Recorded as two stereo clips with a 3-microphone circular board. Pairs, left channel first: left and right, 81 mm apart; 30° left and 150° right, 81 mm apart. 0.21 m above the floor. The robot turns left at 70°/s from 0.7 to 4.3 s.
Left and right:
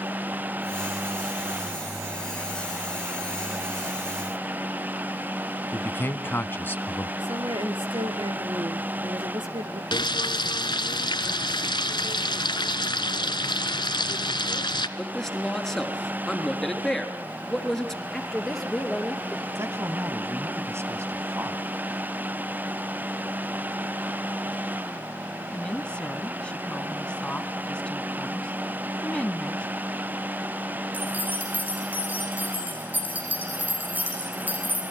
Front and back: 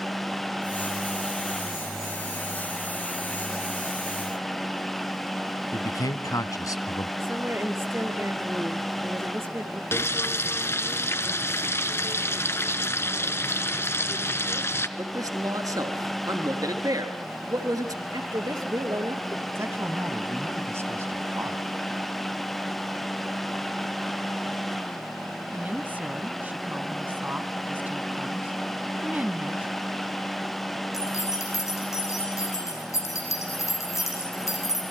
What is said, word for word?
He became conscious of a... Somewhere in stillborn room, there was a whispered echo. But this law itself, I'm looking at it there. What was its... After this, we learned that sexual matters we never discussed in class. Men said, she called him soft, distant tones. Men knew.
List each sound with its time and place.
5.7 s a man speaking: 40° left, 1.4 m
7.2 s a woman speaking: 95° right, 3.5 m
9.9 s frying: 85° left, 1.0 m
15.0 s a man speaking: 175° left, 3 m
18.1 s a woman speaking: straight behind, 3 m
19.6 s a man speaking: 120° right, 1.5 m
25.5 s a woman speaking: 160° left, 1.4 m
30.9 s keys jangling: 20° right, 9 m